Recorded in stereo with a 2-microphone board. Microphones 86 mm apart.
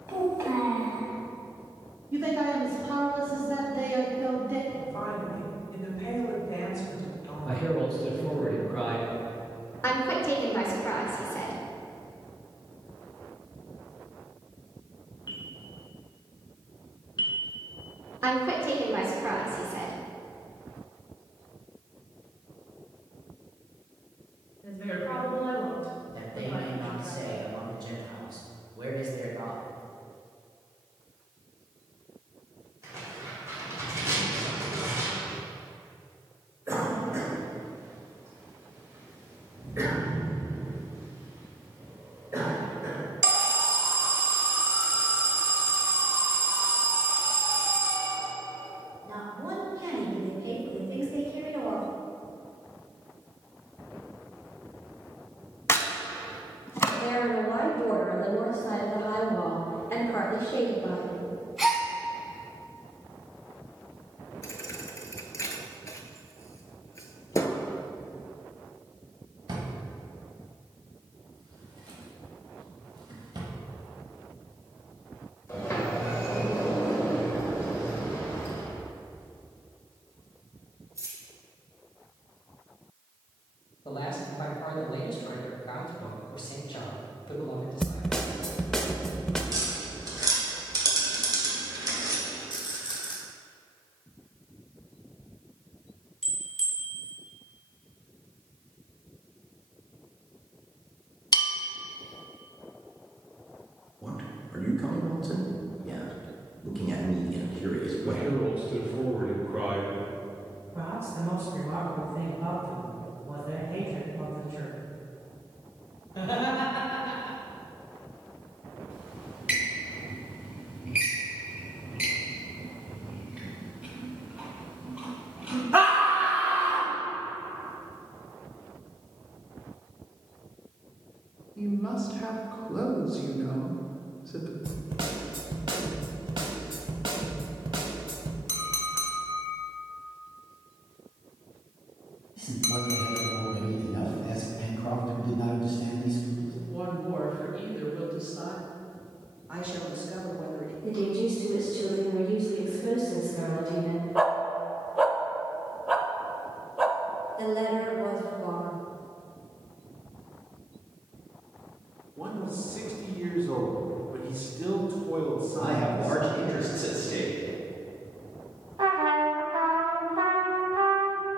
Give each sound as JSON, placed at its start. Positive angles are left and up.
{"t": 0.1, "sound": "a child speaking", "side_deg": -40, "distance_m": 1.9}
{"t": 2.1, "sound": "a man speaking", "side_deg": -25, "distance_m": 0.8}
{"t": 4.7, "sound": "a woman speaking", "side_deg": 40, "distance_m": 1.9}
{"t": 7.5, "sound": "a man speaking", "side_deg": 10, "distance_m": 1.6}
{"t": 9.8, "sound": "a woman speaking", "side_deg": 30, "distance_m": 1.2}
{"t": 15.3, "sound": "a bell", "side_deg": 65, "distance_m": 0.8}
{"t": 18.2, "sound": "a woman speaking", "side_deg": -30, "distance_m": 0.8}
{"t": 24.6, "sound": "a woman speaking", "side_deg": 25, "distance_m": 1.4}
{"t": 26.1, "sound": "a man speaking", "side_deg": -55, "distance_m": 1.2}
{"t": 32.8, "sound": "tearing paper", "side_deg": -35, "distance_m": 2.0}
{"t": 36.7, "sound": "a cough", "side_deg": -30, "distance_m": 1.8}
{"t": 43.2, "sound": "an alarm", "side_deg": -25, "distance_m": 0.6}
{"t": 49.0, "sound": "a woman speaking", "side_deg": -40, "distance_m": 1.8}
{"t": 55.7, "sound": "a crack", "side_deg": 30, "distance_m": 0.5}
{"t": 57.0, "sound": "a woman speaking", "side_deg": 30, "distance_m": 0.8}
{"t": 61.6, "sound": "a gasp", "side_deg": 0, "distance_m": 0.9}
{"t": 64.4, "sound": "a thud", "side_deg": 40, "distance_m": 0.5}
{"t": 69.5, "sound": "a drawer", "side_deg": -60, "distance_m": 1.1}
{"t": 75.5, "sound": "a sliding door", "side_deg": 30, "distance_m": 1.6}
{"t": 81.0, "sound": "a dropped coin", "side_deg": -35, "distance_m": 1.5}
{"t": 83.8, "sound": "a man speaking", "side_deg": 65, "distance_m": 1.7}
{"t": 87.8, "sound": "a snare drum", "side_deg": 5, "distance_m": 0.6}
{"t": 89.5, "sound": "tapping", "side_deg": -50, "distance_m": 1.5}
{"t": 92.5, "sound": "a rattle", "side_deg": 65, "distance_m": 1.8}
{"t": 96.2, "sound": "a bell", "side_deg": -5, "distance_m": 0.9}
{"t": 101.3, "sound": "a bell", "side_deg": 55, "distance_m": 0.8}
{"t": 104.0, "sound": "a man speaking", "side_deg": 0, "distance_m": 1.0}
{"t": 108.0, "sound": "a man speaking", "side_deg": -15, "distance_m": 1.5}
{"t": 110.7, "sound": "a man speaking", "side_deg": -30, "distance_m": 1.6}
{"t": 116.1, "sound": "laughter", "side_deg": 50, "distance_m": 1.4}
{"t": 118.9, "sound": "a squeak", "side_deg": -20, "distance_m": 1.7}
{"t": 125.7, "sound": "a scream", "side_deg": -20, "distance_m": 1.0}
{"t": 131.6, "sound": "a woman speaking", "side_deg": 5, "distance_m": 0.8}
{"t": 134.7, "sound": "a snare drum", "side_deg": -70, "distance_m": 0.7}
{"t": 138.5, "sound": "a clink", "side_deg": -45, "distance_m": 0.8}
{"t": 142.4, "sound": "a man speaking", "side_deg": 60, "distance_m": 2.0}
{"t": 146.7, "sound": "a woman speaking", "side_deg": -15, "distance_m": 1.4}
{"t": 149.5, "sound": "a woman speaking", "side_deg": -15, "distance_m": 1.2}
{"t": 150.8, "sound": "a woman speaking", "side_deg": -55, "distance_m": 2.0}
{"t": 154.2, "sound": "a dog barking", "side_deg": -10, "distance_m": 0.6}
{"t": 157.4, "sound": "a woman speaking", "side_deg": -45, "distance_m": 1.3}
{"t": 162.2, "sound": "a man speaking", "side_deg": -20, "distance_m": 1.0}
{"t": 165.6, "sound": "a man speaking", "side_deg": 20, "distance_m": 1.1}
{"t": 168.8, "sound": "a trumpet", "side_deg": -65, "distance_m": 0.6}